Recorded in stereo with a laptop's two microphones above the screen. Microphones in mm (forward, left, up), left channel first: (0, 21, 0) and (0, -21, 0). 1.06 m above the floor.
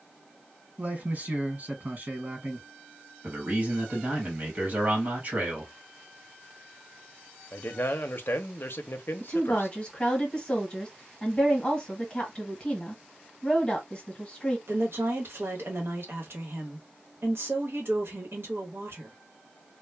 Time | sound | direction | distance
0.8 | a man speaking | 45° right (ahead or behind) | 1.4 m
3.2 | a man speaking | 40° right (ahead or behind) | 1.5 m
7.5 | a man speaking | 60° left (ahead or behind) | 0.6 m
9.2 | a woman speaking | 25° left (ahead or behind) | 1.2 m
14.7 | a woman speaking | 70° right (ahead or behind) | 1.0 m